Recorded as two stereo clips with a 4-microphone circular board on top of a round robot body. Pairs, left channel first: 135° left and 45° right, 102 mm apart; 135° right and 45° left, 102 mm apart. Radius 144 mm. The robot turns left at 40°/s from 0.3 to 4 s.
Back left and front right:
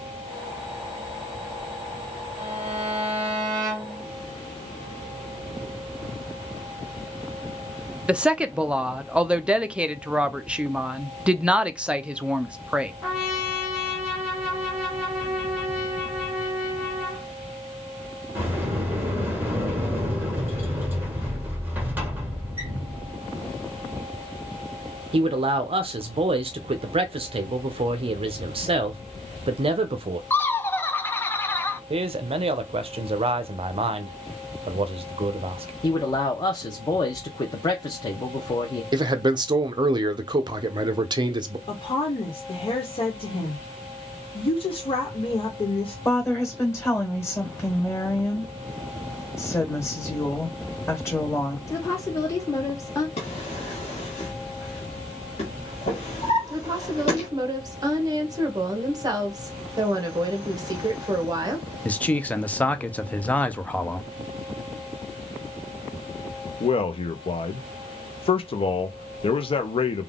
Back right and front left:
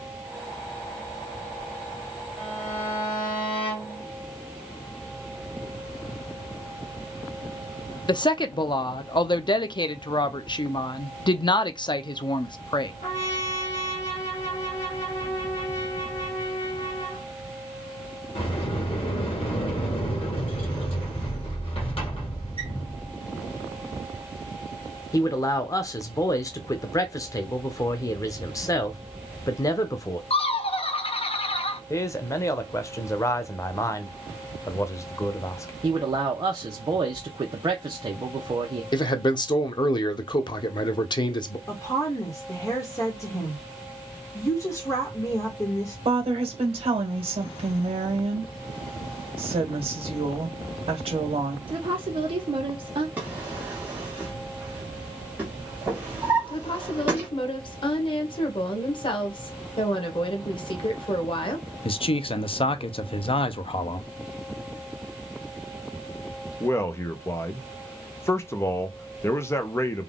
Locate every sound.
2.4 s a violin: 50° right, 1.5 m; by 4.0 s 115° right, 1.5 m
8.1 s a woman speaking: 120° right, 0.6 m
13.0 s a trumpet: 130° right, 0.8 m
18.4 s a sliding door: 115° right, 1.9 m
25.1 s a man speaking: 75° right, 0.5 m
30.3 s laughter: 155° right, 0.8 m
31.9 s a man speaking: 75° right, 0.6 m
35.8 s a man speaking: 90° left, 0.9 m
38.9 s a man speaking: 90° right, 0.6 m
41.7 s a woman speaking: 165° left, 1.2 m
46.0 s a woman speaking: 70° left, 1.4 m
51.7 s a woman speaking: 80° left, 1.2 m
53.2 s a drawer: 115° left, 1.0 m
56.5 s a woman speaking: 100° right, 1.1 m
61.9 s a man speaking: 150° right, 0.6 m
66.6 s a man speaking: 160° left, 0.7 m